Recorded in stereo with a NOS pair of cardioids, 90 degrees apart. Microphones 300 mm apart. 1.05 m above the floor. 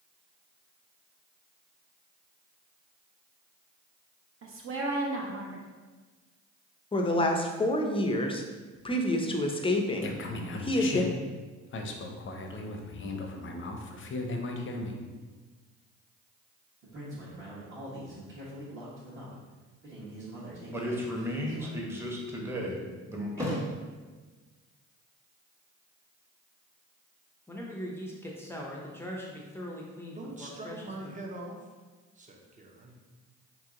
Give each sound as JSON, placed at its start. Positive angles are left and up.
{"t": 4.4, "sound": "a woman speaking", "azimuth_deg": -45, "distance_m": 0.7}
{"t": 6.9, "sound": "a woman speaking", "azimuth_deg": 20, "distance_m": 0.5}
{"t": 10.0, "sound": "a man speaking", "azimuth_deg": 45, "distance_m": 0.6}
{"t": 16.8, "sound": "a man speaking", "azimuth_deg": -40, "distance_m": 1.2}
{"t": 20.7, "sound": "a man speaking", "azimuth_deg": -10, "distance_m": 0.9}
{"t": 23.4, "sound": "a thud", "azimuth_deg": -10, "distance_m": 1.2}
{"t": 27.5, "sound": "a man speaking", "azimuth_deg": 10, "distance_m": 0.5}
{"t": 30.1, "sound": "a man speaking", "azimuth_deg": -25, "distance_m": 0.7}